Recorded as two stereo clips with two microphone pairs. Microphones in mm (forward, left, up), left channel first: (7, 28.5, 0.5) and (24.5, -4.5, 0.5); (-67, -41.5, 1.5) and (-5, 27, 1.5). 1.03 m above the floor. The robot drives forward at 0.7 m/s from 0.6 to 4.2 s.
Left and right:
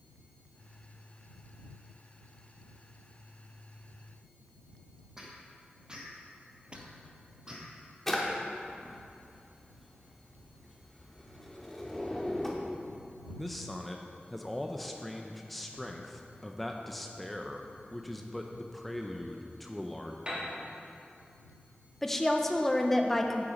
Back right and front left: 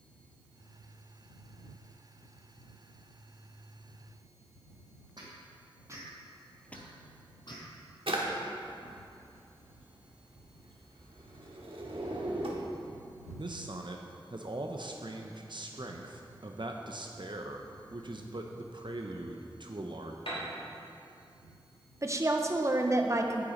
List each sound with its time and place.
5.2 s footsteps: 15° left, 2.5 m; by 7.7 s 130° right, 1.8 m
8.1 s a drawer: 40° left, 1.2 m
13.4 s a man speaking: 35° left, 0.5 m
20.3 s a piano: 120° right, 2 m
22.0 s a woman speaking: 50° left, 0.7 m